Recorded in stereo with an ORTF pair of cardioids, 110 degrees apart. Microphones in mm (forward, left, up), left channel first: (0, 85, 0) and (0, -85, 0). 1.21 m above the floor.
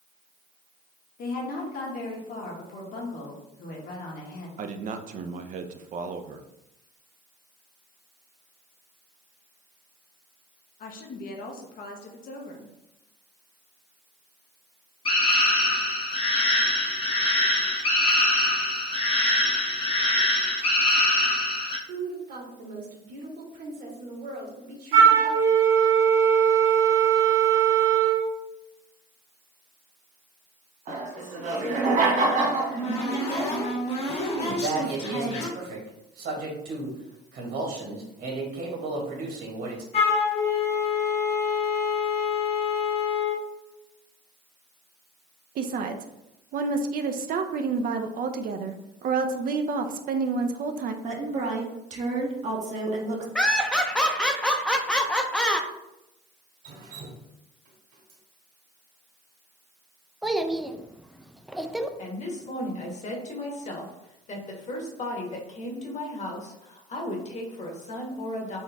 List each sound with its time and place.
1.2 s a woman speaking: 60° left, 1.6 m
4.6 s a man speaking: 45° right, 0.6 m
10.8 s a woman speaking: 60° left, 1.0 m
15.1 s a scream: 35° left, 0.8 m
21.9 s a woman speaking: 70° right, 1.9 m
24.9 s a flute: 60° right, 2 m
30.9 s laughter: 50° right, 1.6 m
32.5 s a cupboard door: 40° left, 1.6 m
34.5 s a man speaking: 70° right, 2 m
39.9 s a flute: 35° left, 1.2 m
45.6 s a woman speaking: 60° right, 0.7 m
51.0 s a woman speaking: 45° right, 1.0 m
53.4 s laughter: 5° left, 0.7 m
56.6 s dripping: 65° right, 2 m
60.2 s a child speaking: 5° right, 0.5 m
62.0 s a woman speaking: 45° left, 1.4 m